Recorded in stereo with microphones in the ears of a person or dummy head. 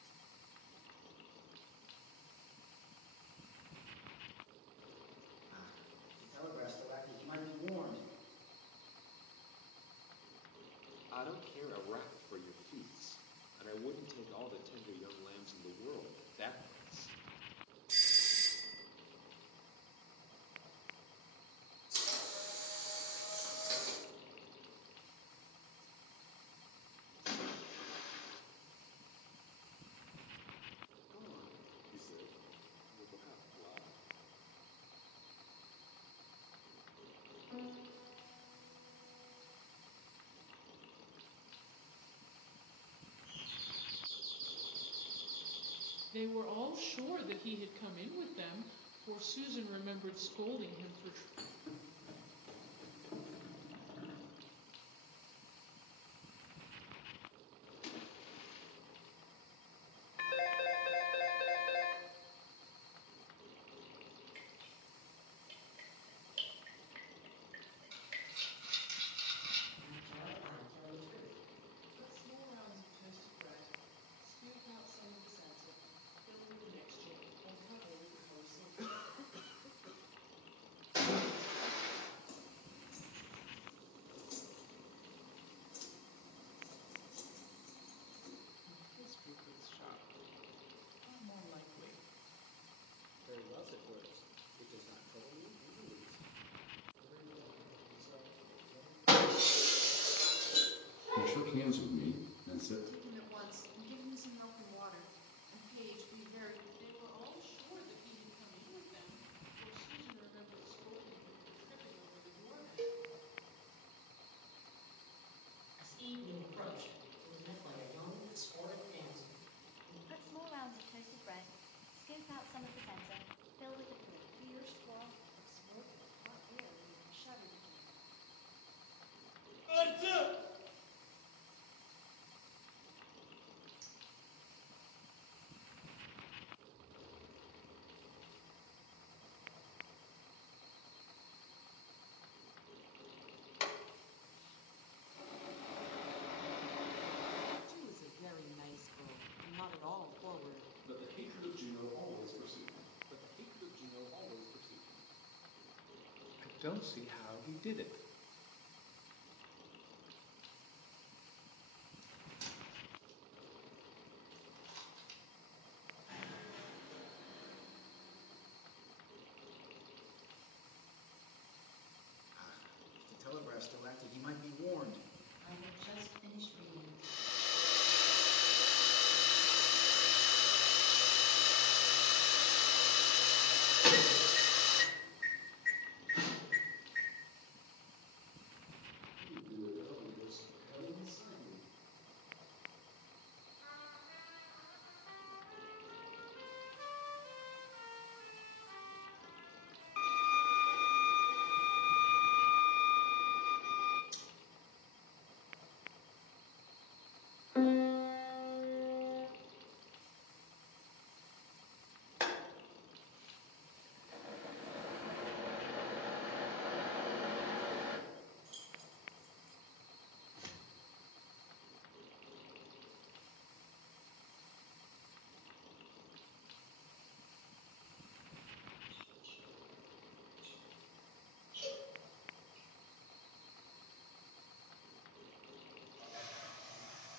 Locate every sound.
5.5 s a man speaking: 35° right (ahead or behind), 3 m
11.1 s a man speaking: 40° left (ahead or behind), 0.7 m
17.9 s a doorbell: 40° right (ahead or behind), 0.6 m
21.9 s a camera shutter: 75° right (ahead or behind), 3 m
27.2 s a splash: 45° left (ahead or behind), 1.3 m
31.1 s a man speaking: 25° left (ahead or behind), 1.1 m
37.5 s a piano: 65° right (ahead or behind), 3.5 m
43.2 s a doorbell: 80° right, 4 m
46.1 s a woman speaking: 45° right (ahead or behind), 0.7 m
51.4 s a thud: 5° right (ahead or behind), 2 m
57.8 s a splash: 35° left (ahead or behind), 0.5 m
60.2 s a phone ringing: 50° left (ahead or behind), 1.2 m
64.3 s dripping: 60° right (ahead or behind), 1.7 m
67.9 s breathing: 65° right (ahead or behind), 3 m
69.8 s a woman speaking: 50° right (ahead or behind), 3.5 m
72.0 s a woman speaking: 85° right, 1.2 m
78.8 s a cough: 5° right (ahead or behind), 1.0 m
80.9 s a splash: 20° right (ahead or behind), 3 m
82.3 s keys jangling: 35° left (ahead or behind), 3 m
88.7 s a woman speaking: 60° left (ahead or behind), 1.2 m
93.3 s a man speaking: 35° right (ahead or behind), 0.7 m
97.0 s a man speaking: 35° right (ahead or behind), 1.2 m
99.1 s breaking glass: 50° right (ahead or behind), 3 m
101.2 s a man speaking: 55° left (ahead or behind), 2.5 m
102.9 s a woman speaking: 65° right (ahead or behind), 1.0 m
106.8 s a woman speaking: centre (ahead or behind), 4 m
112.8 s a cowbell: 45° right (ahead or behind), 1.1 m
115.8 s a man speaking: 75° right (ahead or behind), 3.5 m
120.1 s a woman speaking: 15° left (ahead or behind), 0.6 m
124.0 s a woman speaking: 40° right (ahead or behind), 0.9 m
129.7 s a scream: 65° left (ahead or behind), 1.0 m
133.8 s a clink: 60° right (ahead or behind), 2.5 m
136.7 s an explosion: 30° left (ahead or behind), 0.9 m
143.6 s boiling: 40° left (ahead or behind), 1.6 m
147.7 s a woman speaking: 80° left, 0.7 m
150.9 s a man speaking: 75° right (ahead or behind), 2 m
153.1 s a man speaking: 35° right (ahead or behind), 0.5 m
156.4 s a man speaking: 20° left (ahead or behind), 0.7 m
162.0 s a bell: 70° right (ahead or behind), 1.6 m
166.1 s knocking: centre (ahead or behind), 3.5 m
172.3 s a man speaking: 65° left (ahead or behind), 1.4 m
175.4 s a woman speaking: 55° right (ahead or behind), 3 m
177.0 s a hair dryer: 70° left (ahead or behind), 0.9 m
183.8 s an alarm: 5° right (ahead or behind), 3 m
186.2 s a snare drum: 45° right (ahead or behind), 3 m
189.2 s a man speaking: 85° right, 3.5 m
193.6 s a trumpet: 75° right (ahead or behind), 1.9 m
200.0 s a violin: 65° left (ahead or behind), 0.5 m
204.1 s scissors: 15° right (ahead or behind), 3.5 m
207.6 s a piano: 5° left (ahead or behind), 0.9 m
212.2 s boiling: 15° right (ahead or behind), 1.6 m
218.4 s keys jangling: 35° right (ahead or behind), 1.5 m
220.4 s tearing paper: 20° right (ahead or behind), 0.8 m
228.9 s a squeak: 50° right (ahead or behind), 2.5 m
231.6 s a cowbell: 30° right (ahead or behind), 1.8 m
236.0 s a toilet flushing: 60° right (ahead or behind), 2 m